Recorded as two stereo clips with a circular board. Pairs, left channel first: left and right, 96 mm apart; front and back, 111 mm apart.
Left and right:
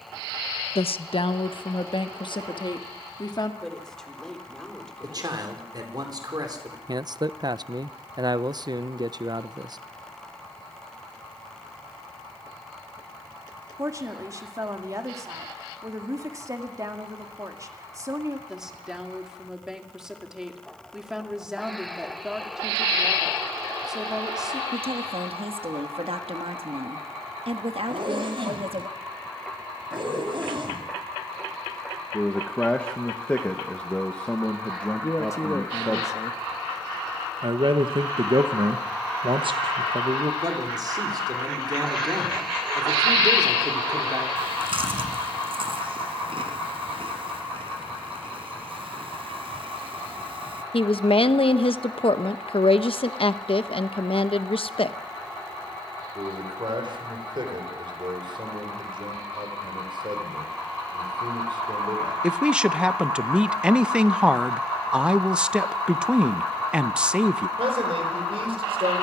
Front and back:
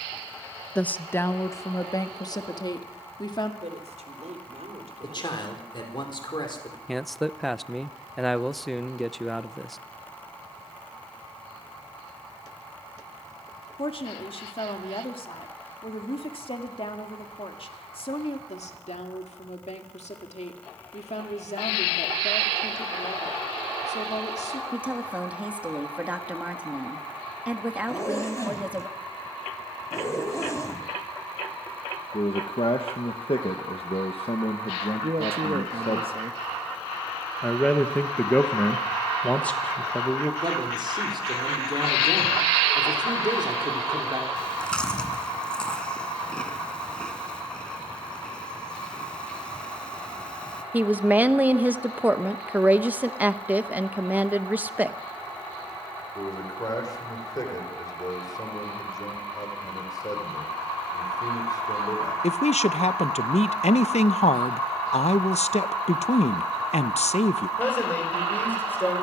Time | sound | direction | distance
0.8 | a woman speaking | 80° left | 0.7 m
3.6 | a woman speaking | 175° left | 3.5 m
5.0 | a man speaking | 45° right | 4 m
6.9 | a man speaking | 90° right | 0.7 m
13.8 | a woman speaking | 35° right | 2 m
18.5 | a woman speaking | 5° right | 2.5 m
24.7 | a woman speaking | 105° right | 1.2 m
27.9 | a zipper | 60° right | 2.5 m
32.1 | a man speaking | 15° left | 1.3 m
35.0 | a man speaking | 150° left | 1.2 m
37.4 | a man speaking | 75° right | 1.1 m
40.4 | a man speaking | 135° right | 3.5 m
44.4 | chewing | 80° right | 2.5 m
50.7 | a woman speaking | 105° left | 0.8 m
56.1 | a man speaking | 55° right | 3.5 m
62.2 | a woman speaking | 10° right | 0.6 m
67.6 | a man speaking | 75° right | 5 m